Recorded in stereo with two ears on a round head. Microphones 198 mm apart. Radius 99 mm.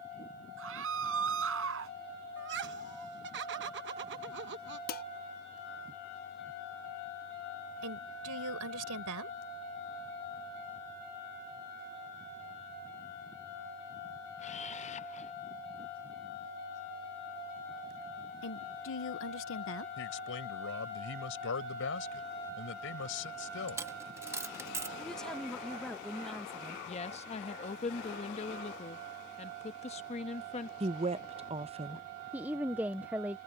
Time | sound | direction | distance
0.6 | a scream | 65° right (ahead or behind) | ?
2.4 | laughter | 55° right (ahead or behind) | ?
4.9 | dishes clattering | 45° left (ahead or behind) | ?
7.8 | a woman speaking | 80° right | ?
14.4 | a camera shutter | 35° left (ahead or behind) | ?
18.4 | a woman speaking | 60° left (ahead or behind) | ?
20.0 | a man speaking | 60° left (ahead or behind) | ?
23.7 | a dropped coin | 10° right (ahead or behind) | ?
25.0 | a woman speaking | 5° left (ahead or behind) | ?
26.9 | a woman speaking | 30° left (ahead or behind) | ?
30.8 | a woman speaking | 30° right (ahead or behind) | ?
32.3 | a woman speaking | 10° right (ahead or behind) | ?